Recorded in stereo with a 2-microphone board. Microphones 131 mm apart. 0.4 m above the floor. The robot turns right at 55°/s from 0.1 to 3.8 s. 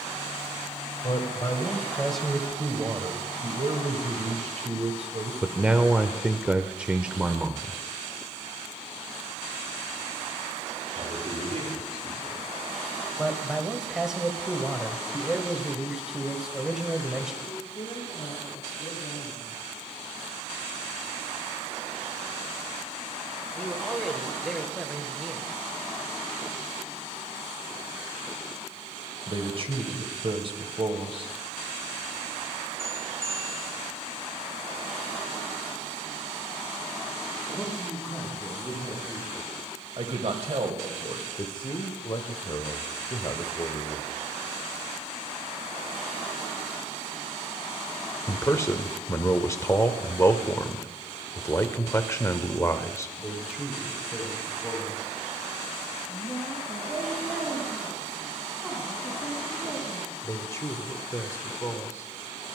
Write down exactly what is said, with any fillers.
But by once passing it through water, the air was reduced to its... But now I think I've changed my mind. But by once passing it through water, the air was reduced to its original dimension. You were already very clever engineers. They retreated the birds before us. What do you cry for? I could not tell what for it. It seemed like a peril to have it ordered. In person, Monroe was tall and well-formed, with light complexion and blue eyes. They retreated the birds before us. They retreated the birds before us.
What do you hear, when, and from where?
1.0 s a man speaking: 115° left, 2 m; by 5.3 s 90° right, 2 m
5.4 s a man speaking: 10° right (ahead or behind), 0.9 m
10.9 s a man speaking: 55° right (ahead or behind), 7.5 m
13.2 s a man speaking: 5° right (ahead or behind), 1.8 m
17.4 s a man speaking: 45° left (ahead or behind), 7.5 m
23.5 s a man speaking: centre (ahead or behind), 2.0 m
29.3 s a man speaking: 45° right (ahead or behind), 2 m
32.8 s a bell: 45° right (ahead or behind), 3.5 m
37.5 s a man speaking: 5° right (ahead or behind), 7.5 m
40.0 s a man speaking: 50° right (ahead or behind), 2.5 m
41.4 s a man speaking: 35° left (ahead or behind), 1.2 m
48.3 s a man speaking: 20° left (ahead or behind), 1.2 m
53.2 s a man speaking: 5° right (ahead or behind), 10 m
56.1 s a woman speaking: 15° right (ahead or behind), 4 m
60.2 s a man speaking: 20° left (ahead or behind), 1.4 m